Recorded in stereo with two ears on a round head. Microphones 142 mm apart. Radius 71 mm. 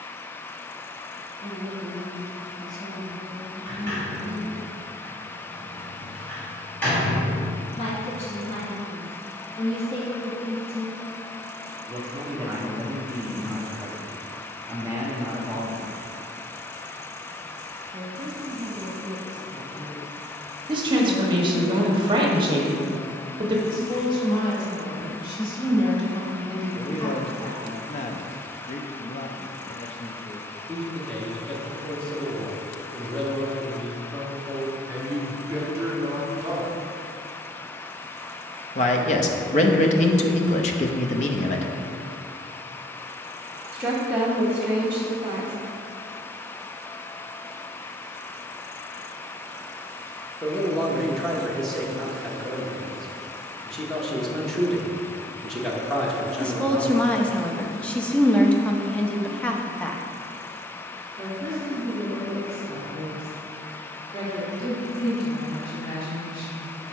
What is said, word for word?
My kitchen nightmares. When you say cooking too, Let's slow it down and let me be in hospitality. A man, not a boss. I think we'd be more flexible and This transformation rather frightened Jade. But the visible trauma isn't over. She's still inheriting what we already The real have. expectation is not rigid monotony, but exponential Okay, efficiency. let, let's settle down. The red line is cut off and you better not talk. Why, yes, render it into English. Give me the meaning of it. struck them with strange surprise. For a little longer, he tried for his sake not to have growing pains, but she felt she was untrue to him when she got a prize for channeling Despite knowledge. surmise, however, she soon learned to comprehend him half of that. I guess we'd be more flexible and honest. Frederick, don't cling to my much imagination.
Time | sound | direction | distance
1.4 | a woman speaking | 25° left (ahead or behind) | 1.4 m
3.6 | a sliding door | 15° left (ahead or behind) | 1.8 m
7.8 | a woman speaking | 40° left (ahead or behind) | 1.1 m
11.9 | a man speaking | 20° right (ahead or behind) | 1.8 m
17.9 | a woman speaking | 30° right (ahead or behind) | 1.1 m
20.7 | a woman speaking | 30° right (ahead or behind) | 1.0 m
23.7 | a woman speaking | 30° left (ahead or behind) | 1.5 m
26.8 | a man speaking | 40° left (ahead or behind) | 0.6 m
30.7 | a man speaking | 10° left (ahead or behind) | 1.1 m
34.9 | a man speaking | 15° right (ahead or behind) | 1.5 m
38.8 | a man speaking | 45° left (ahead or behind) | 0.6 m
43.7 | a woman speaking | 10° right (ahead or behind) | 0.8 m
50.4 | a man speaking | 5° left (ahead or behind) | 0.9 m
56.4 | a woman speaking | 10° left (ahead or behind) | 0.5 m
61.2 | a woman speaking | 30° left (ahead or behind) | 1.6 m